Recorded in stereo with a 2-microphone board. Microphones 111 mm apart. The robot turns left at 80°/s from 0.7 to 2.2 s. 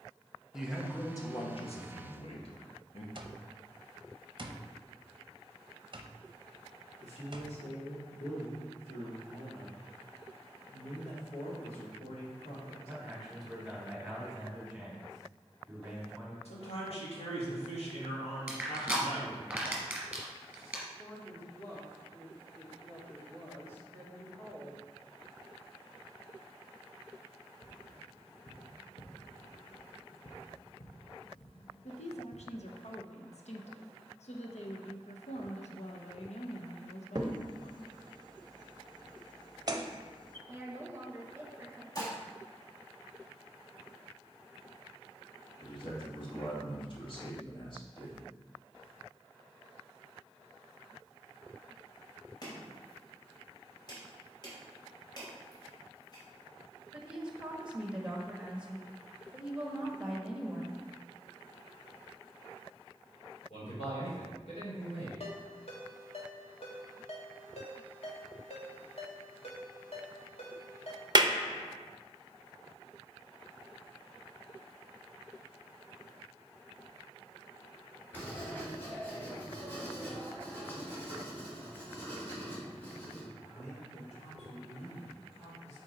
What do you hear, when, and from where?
0.5 s a man speaking: 175° right, 1.5 m; by 3.0 s 65° left, 1.5 m
3.1 s an alarm clock: 45° right (ahead or behind), 0.7 m
7.0 s a man speaking: 75° left (ahead or behind), 2.5 m
12.9 s a man speaking: 5° right (ahead or behind), 3 m
16.4 s a man speaking: 65° left (ahead or behind), 2.5 m
18.5 s crushing: 10° right (ahead or behind), 2.5 m
21.0 s a woman speaking: 20° left (ahead or behind), 1.9 m
27.6 s tapping: 55° left (ahead or behind), 1.1 m
31.9 s a woman speaking: 85° left, 0.9 m
37.1 s a crack: 35° right (ahead or behind), 0.7 m
40.5 s a woman speaking: 20° right (ahead or behind), 1.5 m
42.0 s dishes clattering: 35° left (ahead or behind), 1.5 m
45.6 s a man speaking: 50° left (ahead or behind), 2.5 m
52.4 s chopping: 40° left (ahead or behind), 3 m
56.9 s a woman speaking: 10° right (ahead or behind), 1.7 m
63.5 s a man speaking: 75° left (ahead or behind), 3.5 m
65.2 s a ringtone: 65° left (ahead or behind), 1.6 m
71.2 s a clap: 40° right (ahead or behind), 0.6 m
78.1 s writing: 20° left (ahead or behind), 2.5 m
83.3 s a man speaking: 80° left, 3 m